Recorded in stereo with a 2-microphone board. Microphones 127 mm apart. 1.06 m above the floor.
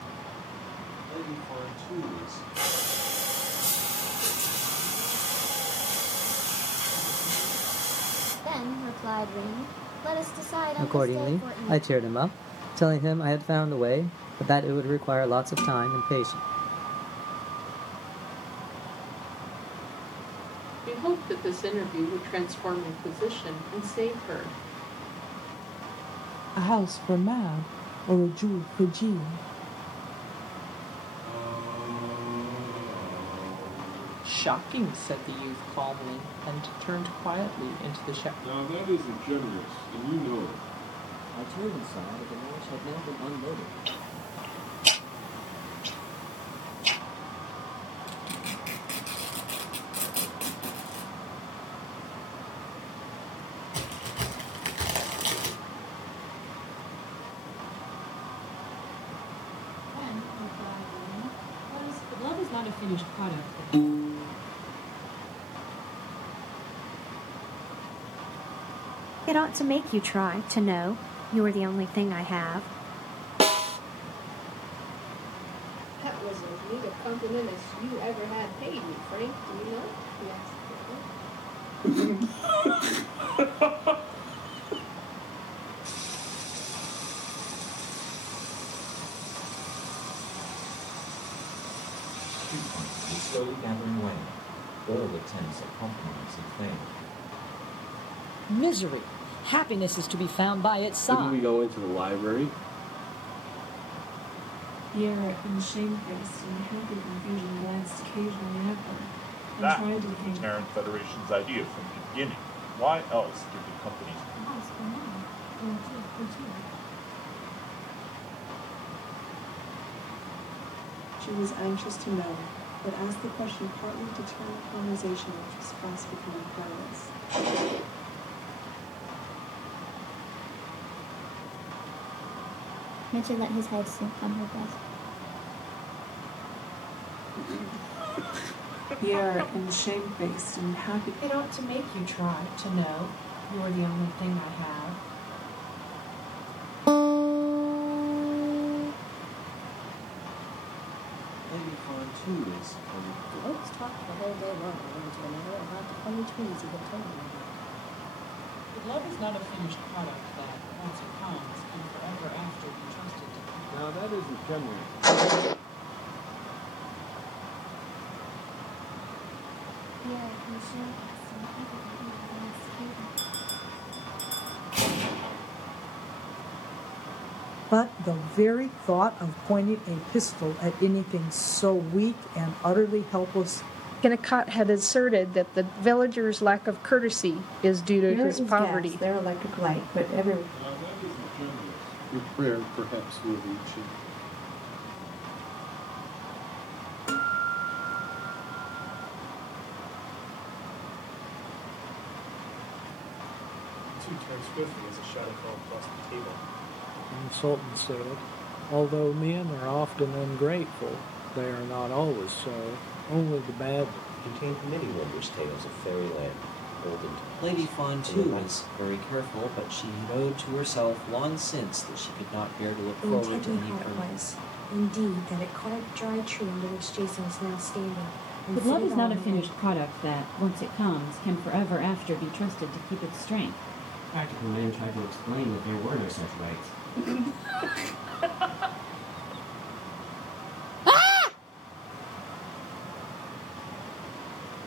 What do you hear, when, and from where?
1.1 s a man speaking: 55° right (ahead or behind), 4.5 m; by 2.5 s 45° right (ahead or behind), 4.5 m
2.5 s breathing: 55° right (ahead or behind), 4 m
8.4 s a woman speaking: 30° right (ahead or behind), 1.5 m
10.8 s a man speaking: 25° right (ahead or behind), 0.5 m
15.6 s a guitar: 60° left (ahead or behind), 4.5 m
20.9 s a woman speaking: 5° right (ahead or behind), 3 m
26.6 s a woman speaking: 30° left (ahead or behind), 0.8 m
31.2 s singing: 80° right, 1.4 m
34.2 s a woman speaking: 35° right (ahead or behind), 1.4 m
38.4 s a man speaking: 70° right (ahead or behind), 9.5 m
41.3 s a man speaking: 40° right (ahead or behind), 1.2 m
43.9 s ticking: 85° right, 9 m
48.1 s tearing paper: 75° left (ahead or behind), 3.5 m
53.7 s a crack: 75° right (ahead or behind), 4.5 m
59.9 s a woman speaking: 60° right (ahead or behind), 8 m
62.1 s a woman speaking: 60° left (ahead or behind), 3.5 m
63.7 s a piano: 45° left (ahead or behind), 1.3 m
69.3 s a woman speaking: 15° right (ahead or behind), 0.9 m
73.4 s a snare drum: 50° right (ahead or behind), 1.0 m
75.9 s a woman speaking: 60° right (ahead or behind), 3.5 m
81.8 s laughter: 55° right (ahead or behind), 3 m
85.8 s frying: 75° left (ahead or behind), 3.5 m
92.4 s a man speaking: 45° left (ahead or behind), 4.5 m
98.5 s a man speaking: 45° left (ahead or behind), 0.6 m
101.1 s a man speaking: 25° right (ahead or behind), 1.6 m
104.9 s a woman speaking: 90° right, 8 m
109.6 s a man speaking: 10° right (ahead or behind), 1.8 m
114.3 s a woman speaking: 45° left (ahead or behind), 5.5 m
121.2 s a woman speaking: 65° left (ahead or behind), 2.5 m
127.3 s a gunshot: 80° right, 7 m
133.1 s a woman speaking: 65° right (ahead or behind), 1.4 m
137.4 s laughter: 5° right (ahead or behind), 2.5 m
139.0 s a woman speaking: 20° left (ahead or behind), 2 m
141.2 s a woman speaking: 50° left (ahead or behind), 5 m
146.9 s a guitar: 35° right (ahead or behind), 0.8 m
151.5 s a man speaking: 80° left, 1.3 m
153.2 s a woman speaking: 30° left (ahead or behind), 1.9 m
158.7 s a woman speaking: 50° left (ahead or behind), 4.5 m
163.7 s a man speaking: 40° left (ahead or behind), 1.2 m
165.0 s a gunshot: 30° left (ahead or behind), 0.6 m
170.0 s a woman speaking: 85° right, 6.5 m
173.2 s a bell: 50° right (ahead or behind), 1.0 m
174.7 s a gunshot: 80° right, 8 m
177.7 s a woman speaking: 25° left (ahead or behind), 1.1 m
184.0 s a woman speaking: 5° right (ahead or behind), 0.5 m
188.1 s a woman speaking: 45° right (ahead or behind), 1.6 m
190.5 s a man speaking: 70° right (ahead or behind), 10 m
192.1 s a man speaking: 30° right (ahead or behind), 1.8 m
197.1 s a guitar: 20° left (ahead or behind), 1.2 m
203.9 s a man speaking: 80° right, 4 m
207.1 s a man speaking: 15° left (ahead or behind), 0.6 m
214.1 s a man speaking: 70° left (ahead or behind), 3.5 m
217.4 s a man speaking: 65° left (ahead or behind), 3 m
223.0 s a woman speaking: 5° right (ahead or behind), 4 m
228.6 s a woman speaking: 70° left (ahead or behind), 1.0 m
234.1 s a man speaking: 55° right (ahead or behind), 7 m
237.0 s laughter: 5° right (ahead or behind), 2 m
240.9 s a scream: 35° right (ahead or behind), 0.5 m